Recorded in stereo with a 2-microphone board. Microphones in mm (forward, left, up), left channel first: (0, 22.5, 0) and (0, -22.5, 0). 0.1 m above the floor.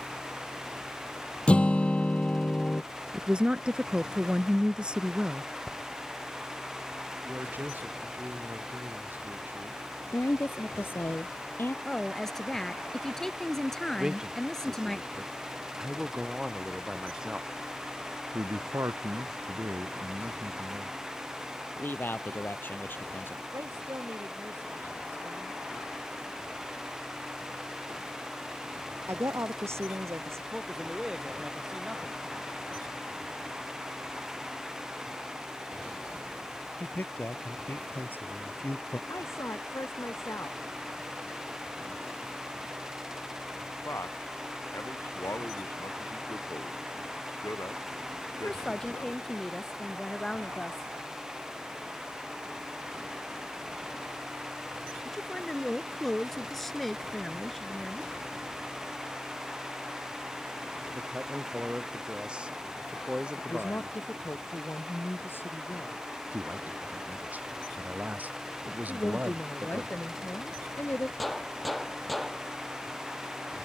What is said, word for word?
It was not difficult for one who knew the city well. In this episode, and oh, as to that, if you take things in time Rachel, and listen to my... I will go on a little by myself. It will be far too much today and nothing to know. Leave out the direction which depends on... I still needed music. I get all the proceedings of the support was in the way of it, and I can see nothing. He picked up and pink pencil and a few clips. I saw it first myself. But having swallowed as much as he could hold, stood up. First sergeant came to meet us and went around with us. Did you find any old clothes of the Snake family, Shannon? The cut and color of the dress, the poise of the body. It was not difficult for one who knew the city well. He liked it, but alas, it was blood. It won't be my wife and in time, and it'll...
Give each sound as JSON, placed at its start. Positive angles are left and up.
{"t": 1.5, "sound": "a guitar", "side_deg": 25}
{"t": 3.1, "sound": "a woman speaking", "side_deg": -20}
{"t": 5.7, "sound": "writing", "side_deg": 5}
{"t": 7.2, "sound": "a man speaking", "side_deg": -40}
{"t": 10.1, "sound": "a woman speaking", "side_deg": 55}
{"t": 11.8, "sound": "a woman speaking", "side_deg": 10}
{"t": 14.0, "sound": "a man speaking", "side_deg": -15}
{"t": 18.3, "sound": "a man speaking", "side_deg": -75}
{"t": 21.8, "sound": "a man speaking", "side_deg": 45}
{"t": 23.5, "sound": "a woman speaking", "side_deg": -75}
{"t": 29.1, "sound": "a woman speaking", "side_deg": -75}
{"t": 30.5, "sound": "a man speaking", "side_deg": -10}
{"t": 36.8, "sound": "a man speaking", "side_deg": 45}
{"t": 39.1, "sound": "a woman speaking", "side_deg": 80}
{"t": 43.9, "sound": "a man speaking", "side_deg": 80}
{"t": 48.3, "sound": "a woman speaking", "side_deg": 10}
{"t": 55.0, "sound": "a man speaking", "side_deg": 5}
{"t": 61.0, "sound": "a man speaking", "side_deg": -25}
{"t": 63.3, "sound": "a woman speaking", "side_deg": 50}
{"t": 66.3, "sound": "a man speaking", "side_deg": -35}
{"t": 68.9, "sound": "a woman speaking", "side_deg": 45}
{"t": 71.2, "sound": "a gunshot", "side_deg": 5}